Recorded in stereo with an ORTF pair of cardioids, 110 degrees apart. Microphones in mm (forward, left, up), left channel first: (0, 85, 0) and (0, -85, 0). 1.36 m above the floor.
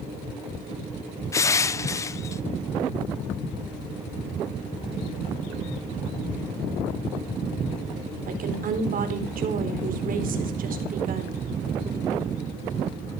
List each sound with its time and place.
1.3 s crushing: 20° left, 0.8 m
8.3 s a woman speaking: 55° right, 4 m